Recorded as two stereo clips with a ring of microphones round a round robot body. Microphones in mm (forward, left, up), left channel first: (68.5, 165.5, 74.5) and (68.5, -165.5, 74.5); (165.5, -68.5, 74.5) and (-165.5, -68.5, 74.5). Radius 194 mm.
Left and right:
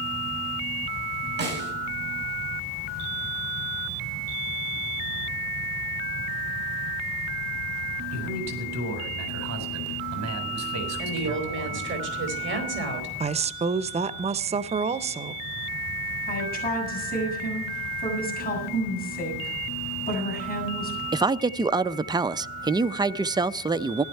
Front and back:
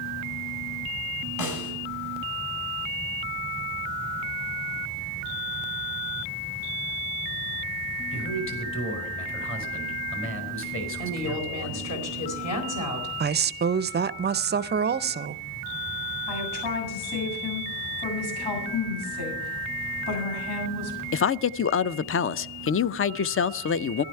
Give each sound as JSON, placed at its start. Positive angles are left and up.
{"t": 1.4, "sound": "a snare drum", "azimuth_deg": -35, "distance_m": 8.5}
{"t": 8.1, "sound": "a man speaking", "azimuth_deg": -50, "distance_m": 4.5}
{"t": 11.0, "sound": "a woman speaking", "azimuth_deg": -35, "distance_m": 4.5}
{"t": 13.2, "sound": "a woman speaking", "azimuth_deg": -145, "distance_m": 0.6}
{"t": 16.3, "sound": "a woman speaking", "azimuth_deg": 25, "distance_m": 7.5}
{"t": 21.1, "sound": "a woman speaking", "azimuth_deg": -20, "distance_m": 0.5}